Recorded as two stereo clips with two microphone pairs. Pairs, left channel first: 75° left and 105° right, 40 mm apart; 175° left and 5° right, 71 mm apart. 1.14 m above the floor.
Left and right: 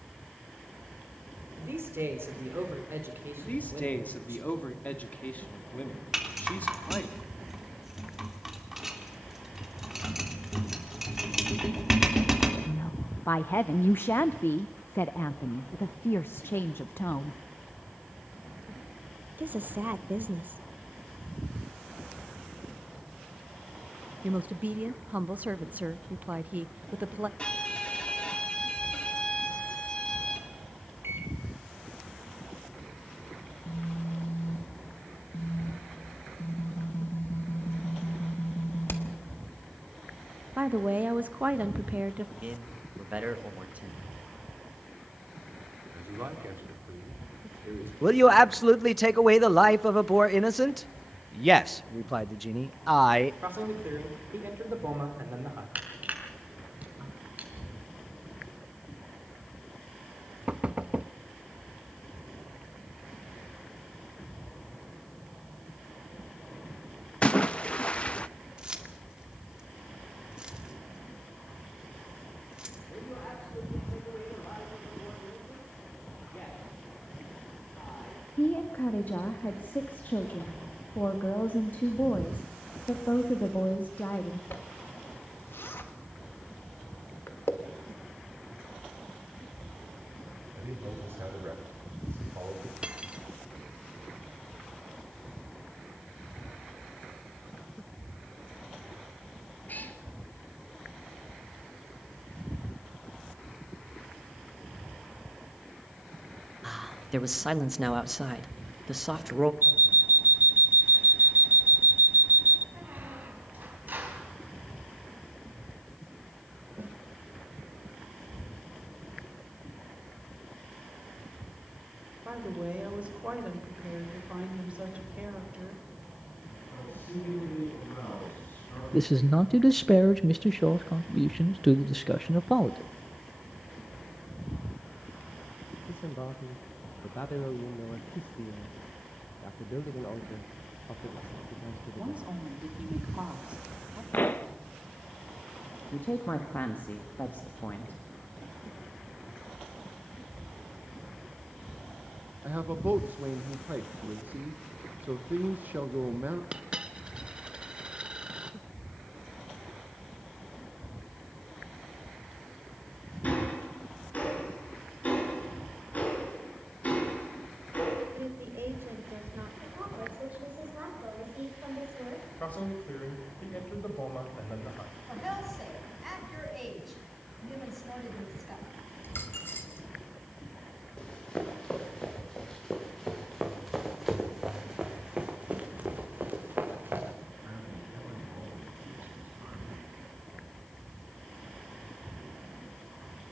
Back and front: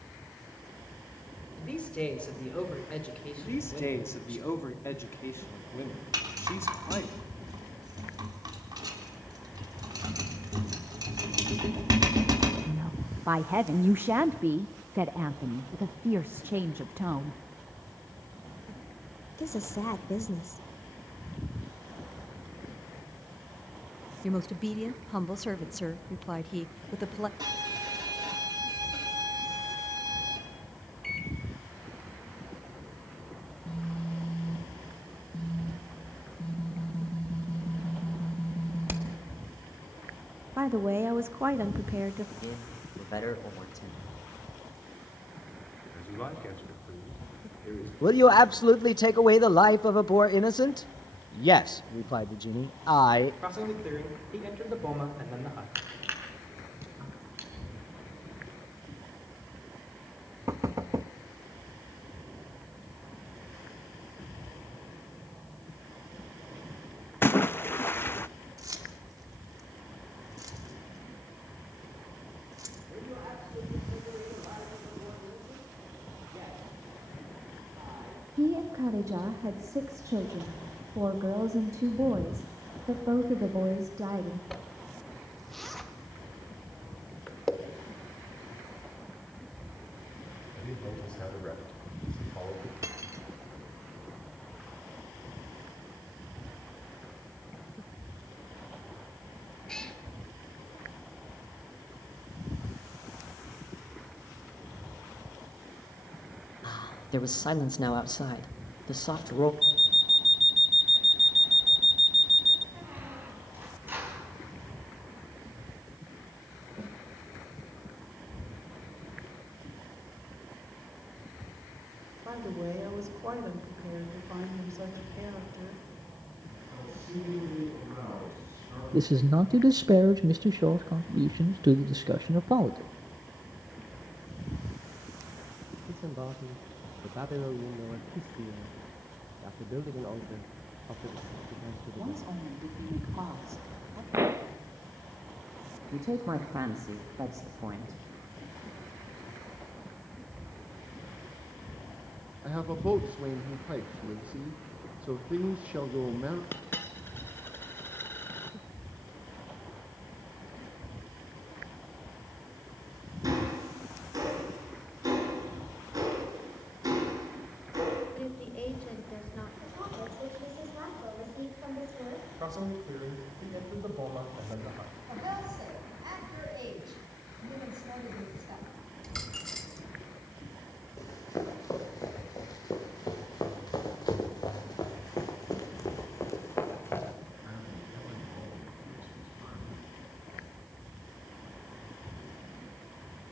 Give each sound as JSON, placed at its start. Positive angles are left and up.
{"t": 1.6, "sound": "a man speaking", "azimuth_deg": -110, "distance_m": 4.0}
{"t": 3.4, "sound": "a man speaking", "azimuth_deg": 125, "distance_m": 2.5}
{"t": 6.1, "sound": "a rattle", "azimuth_deg": -25, "distance_m": 3.5}
{"t": 12.7, "sound": "a woman speaking", "azimuth_deg": 55, "distance_m": 0.6}
{"t": 19.4, "sound": "a woman speaking", "azimuth_deg": -140, "distance_m": 0.8}
{"t": 24.2, "sound": "a woman speaking", "azimuth_deg": -95, "distance_m": 0.8}
{"t": 27.4, "sound": "a violin", "azimuth_deg": 10, "distance_m": 3.5}
{"t": 31.0, "sound": "a microwave", "azimuth_deg": -100, "distance_m": 2.0}
{"t": 33.5, "sound": "a phone buzzing", "azimuth_deg": 100, "distance_m": 2.5}
{"t": 38.9, "sound": "hammering", "azimuth_deg": 55, "distance_m": 1.6}
{"t": 40.6, "sound": "a woman speaking", "azimuth_deg": -60, "distance_m": 1.2}
{"t": 42.4, "sound": "a man speaking", "azimuth_deg": -155, "distance_m": 1.9}
{"t": 45.9, "sound": "a man speaking", "azimuth_deg": -120, "distance_m": 3.5}
{"t": 48.0, "sound": "a man speaking", "azimuth_deg": 165, "distance_m": 0.5}
{"t": 53.4, "sound": "a man speaking", "azimuth_deg": -80, "distance_m": 4.0}
{"t": 55.8, "sound": "crushing", "azimuth_deg": -55, "distance_m": 5.5}
{"t": 60.5, "sound": "knocking", "azimuth_deg": -45, "distance_m": 1.1}
{"t": 67.2, "sound": "a splash", "azimuth_deg": 125, "distance_m": 0.6}
{"t": 68.6, "sound": "keys jangling", "azimuth_deg": -40, "distance_m": 2.5}
{"t": 72.9, "sound": "a man speaking", "azimuth_deg": 35, "distance_m": 5.0}
{"t": 78.4, "sound": "a woman speaking", "azimuth_deg": 35, "distance_m": 1.9}
{"t": 84.5, "sound": "a zipper", "azimuth_deg": 90, "distance_m": 2.0}
{"t": 90.6, "sound": "a man speaking", "azimuth_deg": -105, "distance_m": 6.0}
{"t": 92.8, "sound": "cutlery clinking", "azimuth_deg": -45, "distance_m": 1.4}
{"t": 99.7, "sound": "a cat meowing", "azimuth_deg": 95, "distance_m": 1.7}
{"t": 106.6, "sound": "a man speaking", "azimuth_deg": 170, "distance_m": 1.1}
{"t": 109.6, "sound": "an alarm clock", "azimuth_deg": -90, "distance_m": 0.5}
{"t": 112.7, "sound": "a squeak", "azimuth_deg": -65, "distance_m": 5.5}
{"t": 116.8, "sound": "a snare drum", "azimuth_deg": -70, "distance_m": 7.5}
{"t": 122.2, "sound": "a woman speaking", "azimuth_deg": -50, "distance_m": 4.0}
{"t": 126.5, "sound": "a man speaking", "azimuth_deg": 45, "distance_m": 9.5}
{"t": 128.9, "sound": "a man speaking", "azimuth_deg": -10, "distance_m": 0.7}
{"t": 135.9, "sound": "a man speaking", "azimuth_deg": 50, "distance_m": 1.1}
{"t": 142.0, "sound": "a woman speaking", "azimuth_deg": -50, "distance_m": 3.5}
{"t": 144.1, "sound": "a pop", "azimuth_deg": 40, "distance_m": 1.2}
{"t": 145.9, "sound": "a woman speaking", "azimuth_deg": 35, "distance_m": 1.8}
{"t": 152.4, "sound": "a man speaking", "azimuth_deg": -75, "distance_m": 1.4}
{"t": 156.5, "sound": "a dropped coin", "azimuth_deg": -150, "distance_m": 1.3}
{"t": 163.2, "sound": "ticking", "azimuth_deg": 25, "distance_m": 6.0}
{"t": 168.2, "sound": "a woman speaking", "azimuth_deg": -115, "distance_m": 4.0}
{"t": 169.6, "sound": "a woman speaking", "azimuth_deg": -55, "distance_m": 4.5}
{"t": 172.4, "sound": "a man speaking", "azimuth_deg": 25, "distance_m": 5.0}
{"t": 175.1, "sound": "a woman speaking", "azimuth_deg": -15, "distance_m": 8.5}
{"t": 179.0, "sound": "a dropped coin", "azimuth_deg": 90, "distance_m": 3.0}
{"t": 181.0, "sound": "running footsteps", "azimuth_deg": 135, "distance_m": 6.0}
{"t": 187.2, "sound": "a man speaking", "azimuth_deg": -65, "distance_m": 8.5}